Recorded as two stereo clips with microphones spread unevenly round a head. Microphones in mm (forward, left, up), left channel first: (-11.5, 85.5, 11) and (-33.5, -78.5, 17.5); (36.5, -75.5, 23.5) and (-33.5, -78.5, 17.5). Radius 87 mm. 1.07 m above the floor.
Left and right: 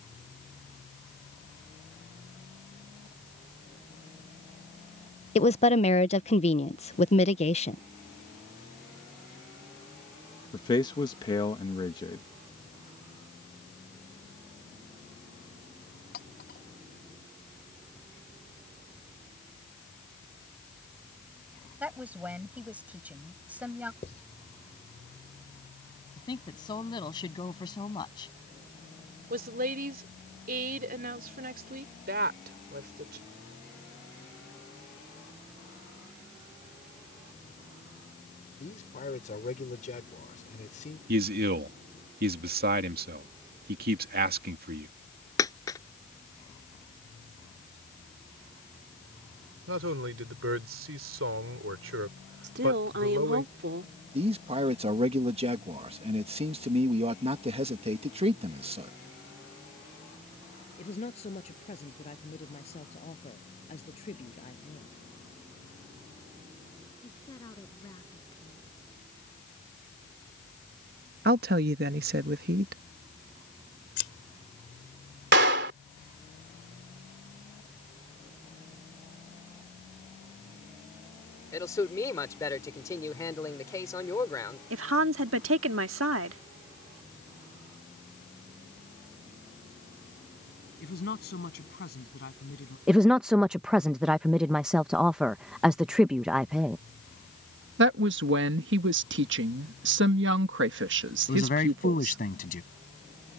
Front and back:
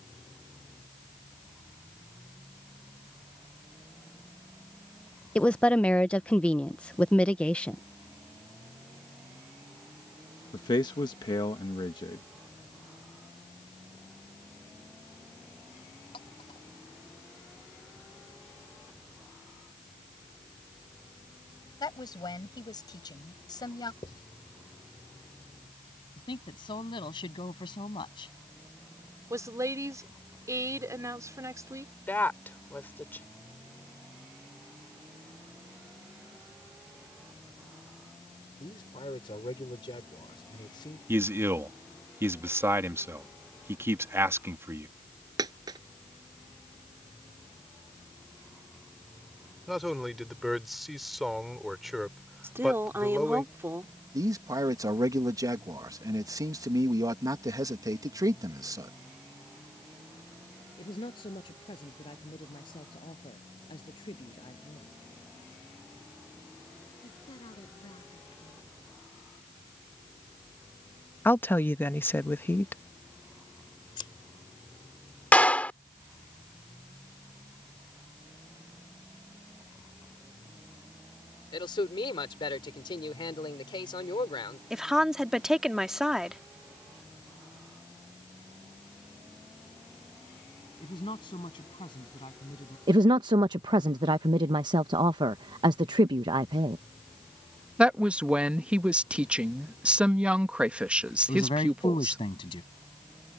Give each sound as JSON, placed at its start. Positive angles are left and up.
{"t": 5.3, "sound": "a woman speaking", "azimuth_deg": 75}
{"t": 10.5, "sound": "a man speaking", "azimuth_deg": 20}
{"t": 16.1, "sound": "a clink", "azimuth_deg": 40}
{"t": 21.8, "sound": "a woman speaking", "azimuth_deg": -15}
{"t": 24.0, "sound": "writing", "azimuth_deg": 25}
{"t": 26.2, "sound": "a woman speaking", "azimuth_deg": 15}
{"t": 29.3, "sound": "a woman speaking", "azimuth_deg": -135}
{"t": 32.1, "sound": "a woman speaking", "azimuth_deg": -60}
{"t": 38.6, "sound": "a man speaking", "azimuth_deg": 30}
{"t": 41.1, "sound": "a man speaking", "azimuth_deg": -125}
{"t": 45.4, "sound": "a dropped coin", "azimuth_deg": 150}
{"t": 49.7, "sound": "a man speaking", "azimuth_deg": -90}
{"t": 52.4, "sound": "a woman speaking", "azimuth_deg": -120}
{"t": 54.1, "sound": "a man speaking", "azimuth_deg": -150}
{"t": 60.8, "sound": "a woman speaking", "azimuth_deg": 25}
{"t": 67.0, "sound": "a woman speaking", "azimuth_deg": 10}
{"t": 71.2, "sound": "a woman speaking", "azimuth_deg": -60}
{"t": 74.0, "sound": "scissors", "azimuth_deg": 50}
{"t": 75.3, "sound": "a clap", "azimuth_deg": -65}
{"t": 81.5, "sound": "a man speaking", "azimuth_deg": 10}
{"t": 84.7, "sound": "a woman speaking", "azimuth_deg": -95}
{"t": 90.8, "sound": "a woman speaking", "azimuth_deg": 45}
{"t": 92.9, "sound": "a woman speaking", "azimuth_deg": 175}
{"t": 97.8, "sound": "a woman speaking", "azimuth_deg": -105}
{"t": 101.3, "sound": "a man speaking", "azimuth_deg": 35}